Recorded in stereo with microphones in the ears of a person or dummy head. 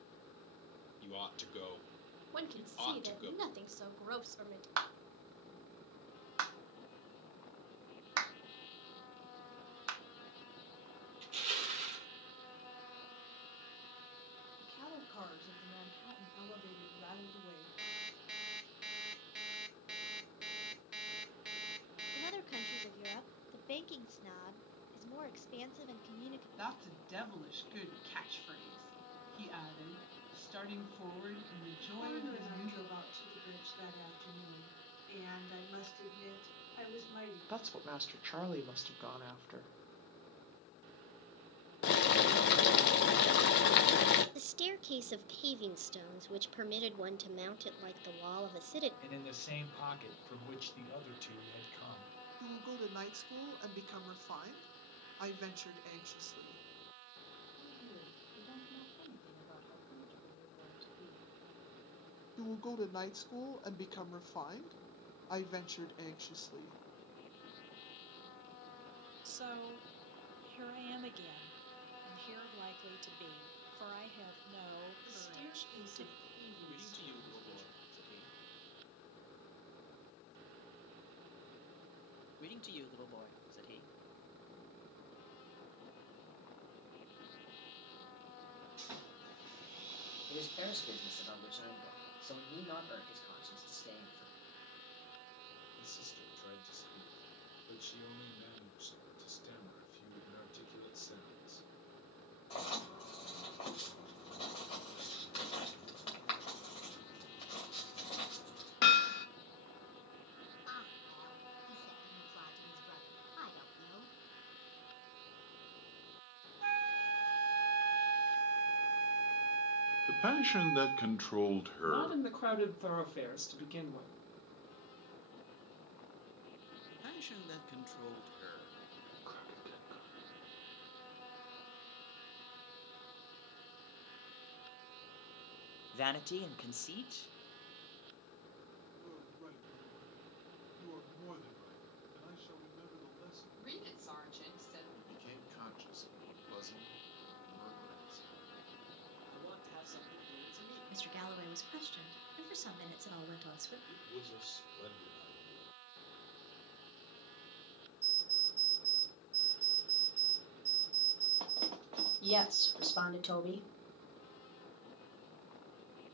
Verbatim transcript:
You ought to go. One can see that nothing so gross or mid. Cattle cars of the Manhattan elevated rattled away. In other countries of Europe, the banking snob is more expansive and communicative. That's a devilish good catchphrase, he added, starting forward in the joy of his new drove out to the bridge that afternoon, and I must admit, I was mighty. That's what Master Charlie must have gone after. The staircase of paving stones, which permitted one to mount it like the wall of a citadel. And in the same pocket from which the other two had come. You will go to night school and become refined? I ventured anxiously. Oh dear, we don't know anything about how comfortable you're going to be. You will go to night school and become refined? I ventured anxiously. So, here I am again, and here likely to be, for I have no the courage to... Greeting to you, little boy, said he. Greeting to you, little boy, said he. It is Paris business about which I am going, so it need not irk his conscience to stay any further. His sister tried to speak, but she only managed to stammer a few inarticulate sounds. Ah, well, he said in reply to his brother, I don't know. The passion that controlled her. Not in the crowded thoroughfares to begin with. The passion that controlled her. Vanity and conceit? You are right, little Cricket. You are more than right, and I shall remember the lesson. Read it, Sergeant, said... He became conscious of a buzzing, murmuring sound. I want to have something given to me. Mister Galloway was questioned, and for some minutes it all went on swiftly. It was a splendid idea. Yes, responded Toby.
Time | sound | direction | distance
1.0 | a man speaking | 35° left (ahead or behind) | 1.2 m
2.3 | a woman speaking | 80° right | 1.0 m
4.8 | a clap | 75° right (ahead or behind) | 1.4 m
11.2 | crushing | 30° right (ahead or behind) | 1.4 m
14.6 | a woman speaking | 20° left (ahead or behind) | 1.9 m
17.8 | an alarm clock | 5° right (ahead or behind) | 0.9 m
22.1 | a woman speaking | 40° left (ahead or behind) | 0.6 m
26.6 | a woman speaking | 5° right (ahead or behind) | 1.8 m
31.8 | a woman speaking | 55° left (ahead or behind) | 3.5 m
37.5 | a woman speaking | 5° right (ahead or behind) | 0.8 m
41.8 | boiling | 60° left (ahead or behind) | 0.8 m
44.4 | a woman speaking | 40° right (ahead or behind) | 0.5 m
49.0 | a man speaking | 55° left (ahead or behind) | 1.6 m
52.4 | a woman speaking | 75° right (ahead or behind) | 0.9 m
57.6 | a woman speaking | 25° left (ahead or behind) | 2.5 m
62.4 | a woman speaking | 20° left (ahead or behind) | 0.6 m
69.2 | a woman speaking | 40° right (ahead or behind) | 0.7 m
75.0 | a woman speaking | 80° right | 2 m
76.7 | a man speaking | 35° left (ahead or behind) | 1.3 m
82.4 | a man speaking | 45° left (ahead or behind) | 0.5 m
88.8 | sawing | 10° right (ahead or behind) | 2.5 m
90.3 | a man speaking | 25° left (ahead or behind) | 2 m
95.8 | a man speaking | 60° left (ahead or behind) | 2.5 m
102.5 | writing | 30° left (ahead or behind) | 2.5 m
108.8 | hammering | 60° left (ahead or behind) | 1.1 m
110.7 | a woman speaking | 65° left (ahead or behind) | 1.3 m
116.6 | a flute | 45° right (ahead or behind) | 0.6 m
120.1 | a man speaking | 10° left (ahead or behind) | 0.8 m
121.8 | a woman speaking | 45° left (ahead or behind) | 2.5 m
126.9 | a man speaking | 60° left (ahead or behind) | 0.7 m
129.0 | whispering | 60° right (ahead or behind) | 0.8 m
135.9 | a man speaking | 50° left (ahead or behind) | 0.6 m
139.0 | a man speaking | 5° right (ahead or behind) | 2 m
143.6 | a woman speaking | 5° left (ahead or behind) | 3 m
144.9 | a man speaking | 70° left (ahead or behind) | 1.5 m
149.3 | a man speaking | 65° right (ahead or behind) | 1.9 m
150.9 | a woman speaking | 55° right (ahead or behind) | 1.0 m
153.9 | a man speaking | 30° left (ahead or behind) | 3.5 m
158.0 | an alarm clock | 25° right (ahead or behind) | 0.9 m
162.2 | a woman speaking | 35° left (ahead or behind) | 1.7 m